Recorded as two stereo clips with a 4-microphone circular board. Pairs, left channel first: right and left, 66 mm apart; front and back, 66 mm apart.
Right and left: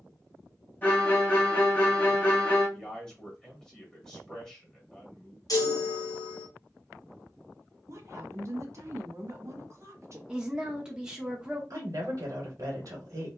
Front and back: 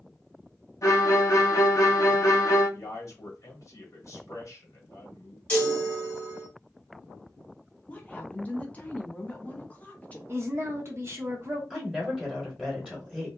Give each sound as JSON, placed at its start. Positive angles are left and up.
{"t": 0.8, "sound": "a violin", "azimuth_deg": -25, "distance_m": 1.0}
{"t": 2.7, "sound": "a man speaking", "azimuth_deg": -10, "distance_m": 1.5}
{"t": 5.5, "sound": "a chime", "azimuth_deg": -65, "distance_m": 1.4}
{"t": 7.9, "sound": "a woman speaking", "azimuth_deg": 60, "distance_m": 1.0}
{"t": 10.3, "sound": "a woman speaking", "azimuth_deg": 165, "distance_m": 1.0}
{"t": 11.7, "sound": "a woman speaking", "azimuth_deg": 105, "distance_m": 1.2}